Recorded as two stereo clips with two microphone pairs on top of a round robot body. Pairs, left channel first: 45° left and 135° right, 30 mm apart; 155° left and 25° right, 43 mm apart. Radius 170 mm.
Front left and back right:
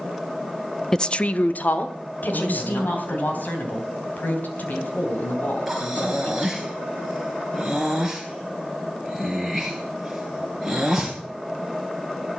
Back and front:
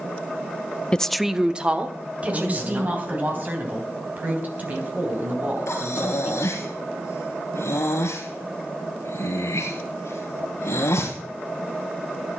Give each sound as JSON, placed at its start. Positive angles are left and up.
{"t": 0.9, "sound": "a woman speaking", "azimuth_deg": 100, "distance_m": 0.7}
{"t": 2.3, "sound": "a man speaking", "azimuth_deg": 25, "distance_m": 4.0}
{"t": 5.7, "sound": "breathing", "azimuth_deg": 140, "distance_m": 3.0}